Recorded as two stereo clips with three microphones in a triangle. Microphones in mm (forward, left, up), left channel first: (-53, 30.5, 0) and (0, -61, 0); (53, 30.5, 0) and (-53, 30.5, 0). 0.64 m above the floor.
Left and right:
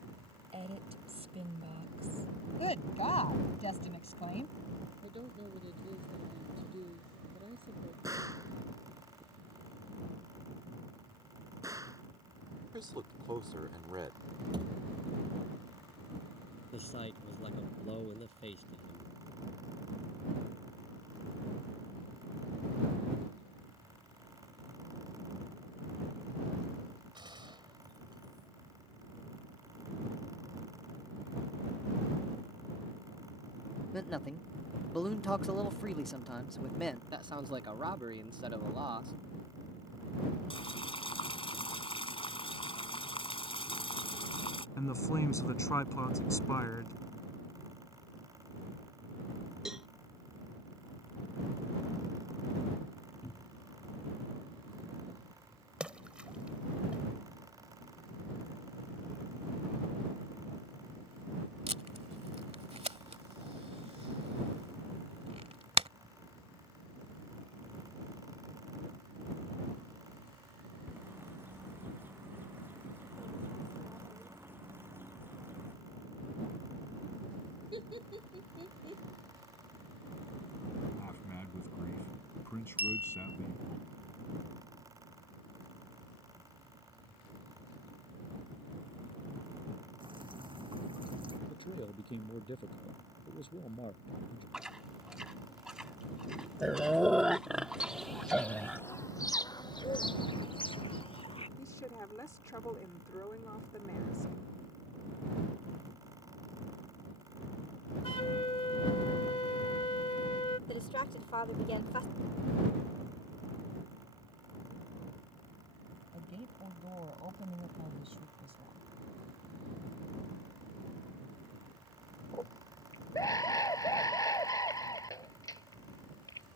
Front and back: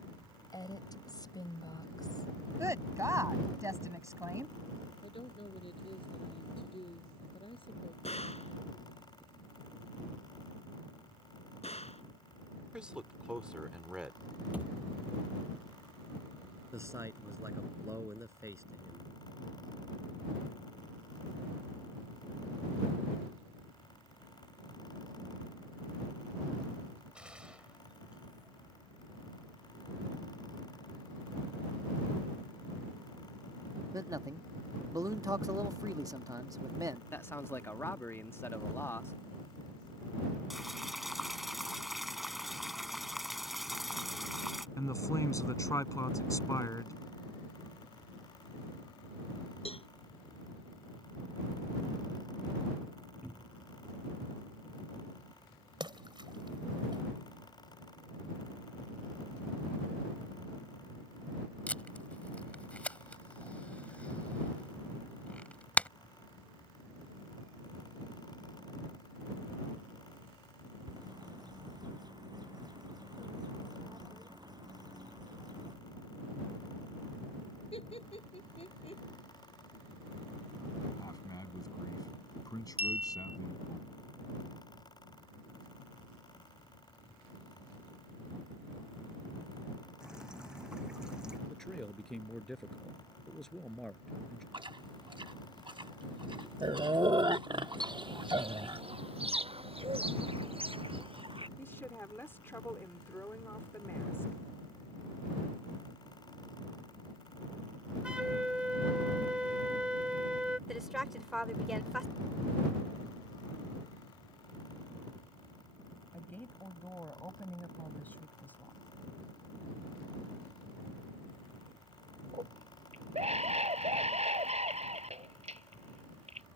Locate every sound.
0.5 s a woman speaking: 50° right
2.6 s a woman speaking: 120° left
5.0 s a woman speaking: 30° right
8.0 s a gunshot: straight ahead
12.7 s a man speaking: 100° right
14.5 s a thud: 105° right
16.7 s a man speaking: 120° left
27.1 s a gunshot: 100° right
33.9 s a man speaking: 155° right
37.1 s a man speaking: 55° right
40.5 s boiling: 90° left
44.8 s a man speaking: 60° left
49.6 s a cowbell: 25° left
53.2 s a cupboard door: 110° left
55.8 s a splash: 140° right
61.7 s tape being pulled: 75° right
70.9 s a bird: 130° right
77.7 s laughter: 20° right
81.0 s a man speaking: 55° left
82.8 s a clink: 10° left
90.0 s dripping: 95° right
91.5 s a man speaking: 85° left
94.5 s chewing: 145° right
97.8 s footsteps: 140° right; by 101.5 s 145° left
101.6 s a woman speaking: 65° left
108.0 s a flute: 100° left
110.7 s a woman speaking: 95° left
116.1 s a woman speaking: 70° right
122.3 s a scream: 175° left